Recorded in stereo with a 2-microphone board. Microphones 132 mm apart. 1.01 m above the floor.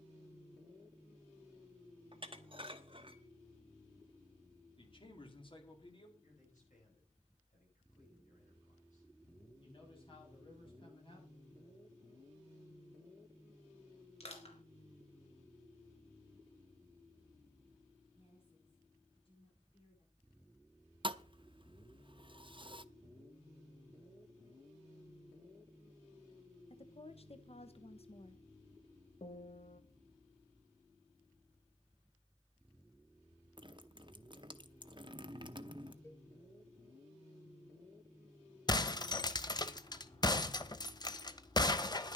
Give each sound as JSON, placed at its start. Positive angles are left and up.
{"t": 2.1, "sound": "dishes clattering", "side_deg": -40, "distance_m": 1.1}
{"t": 4.8, "sound": "a man speaking", "side_deg": 40, "distance_m": 2.5}
{"t": 6.2, "sound": "a man speaking", "side_deg": 70, "distance_m": 9.5}
{"t": 9.6, "sound": "a man speaking", "side_deg": 40, "distance_m": 7.0}
{"t": 14.2, "sound": "crushing", "side_deg": 50, "distance_m": 3.0}
{"t": 18.1, "sound": "a woman speaking", "side_deg": 45, "distance_m": 9.5}
{"t": 21.0, "sound": "a thud", "side_deg": -40, "distance_m": 0.6}
{"t": 26.7, "sound": "a woman speaking", "side_deg": 50, "distance_m": 0.9}
{"t": 29.2, "sound": "a piano", "side_deg": 55, "distance_m": 0.8}
{"t": 33.6, "sound": "dripping", "side_deg": -35, "distance_m": 0.8}
{"t": 36.0, "sound": "a cowbell", "side_deg": 15, "distance_m": 1.8}
{"t": 38.7, "sound": "breaking glass", "side_deg": 30, "distance_m": 0.9}